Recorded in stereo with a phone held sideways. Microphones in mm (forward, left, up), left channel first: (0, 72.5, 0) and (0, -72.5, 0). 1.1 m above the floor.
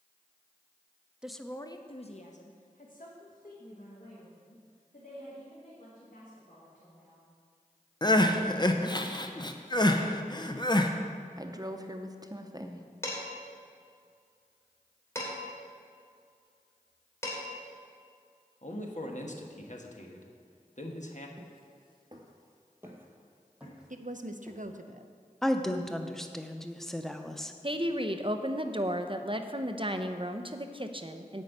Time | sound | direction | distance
1.2 | a woman speaking | 10° right (ahead or behind) | 0.5 m
8.0 | crying | 30° left (ahead or behind) | 0.6 m
11.4 | a woman speaking | 25° right (ahead or behind) | 0.6 m
13.0 | dishes clattering | 20° left (ahead or behind) | 2.5 m
18.6 | a man speaking | 55° left (ahead or behind) | 1.3 m
21.4 | footsteps | 35° right (ahead or behind) | 1.4 m
23.9 | a woman speaking | 65° right (ahead or behind) | 0.6 m
25.4 | a woman speaking | centre (ahead or behind) | 0.6 m
27.6 | a woman speaking | 35° right (ahead or behind) | 0.6 m